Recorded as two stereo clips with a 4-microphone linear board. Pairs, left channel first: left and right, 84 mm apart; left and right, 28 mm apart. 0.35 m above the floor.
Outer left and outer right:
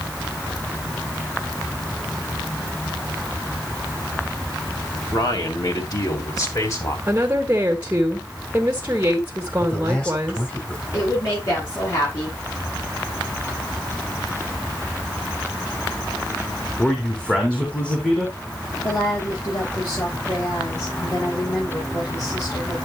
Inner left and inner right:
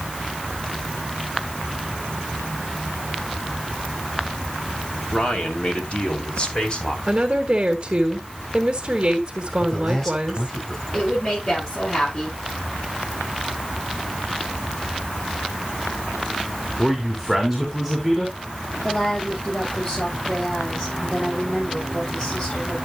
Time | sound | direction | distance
5.1 | a man speaking | 55° left (ahead or behind) | 2.5 m
7.1 | a woman speaking | 20° right (ahead or behind) | 1.4 m
9.6 | a man speaking | 20° left (ahead or behind) | 7 m
10.9 | a woman speaking | 35° left (ahead or behind) | 8.5 m
16.8 | a man speaking | 10° left (ahead or behind) | 2.5 m
18.8 | a woman speaking | 40° left (ahead or behind) | 10 m